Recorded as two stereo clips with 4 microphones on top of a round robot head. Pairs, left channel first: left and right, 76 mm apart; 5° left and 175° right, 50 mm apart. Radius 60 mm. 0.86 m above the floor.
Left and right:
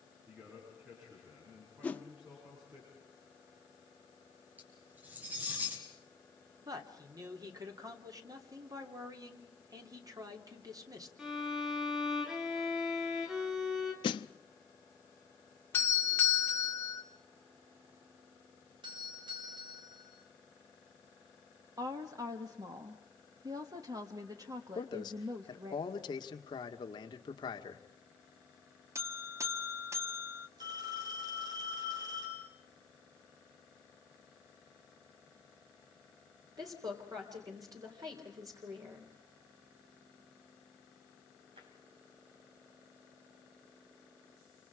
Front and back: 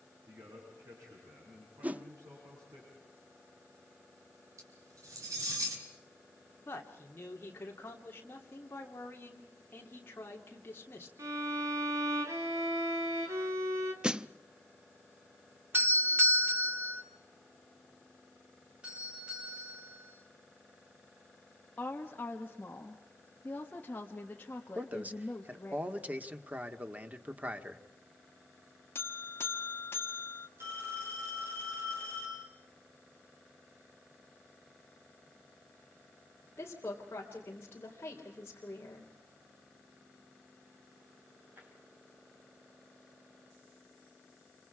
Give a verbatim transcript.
He got up to catch her then, and found himself unsteady. But he knew he could accomplish nothing by worrying, and he tried to dismiss it. Ours are the small. He also tells me the chocolate Porthos is the most had rare. All the taste and pride of a landed proprietor. This book brought Dickens to the height of his career.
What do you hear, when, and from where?
0.3 s a man speaking: 160° right, 9 m
1.8 s a whoosh: 150° left, 1.0 m
4.6 s cutlery clinking: 160° right, 4 m
6.6 s a man speaking: 55° right, 3 m
11.2 s a violin: 175° right, 2.5 m
14.0 s a snare drum: 110° left, 0.7 m
15.7 s a doorbell: 150° left, 2 m
18.8 s a doorbell: 105° right, 8 m
21.8 s a woman speaking: 60° right, 1.4 m
24.8 s a man speaking: 125° left, 1.9 m
28.9 s a buzzer: 40° right, 1.9 m
30.6 s a phone ringing: 130° right, 8 m
36.6 s a woman speaking: 55° right, 4 m
41.6 s tapping: 115° right, 3.5 m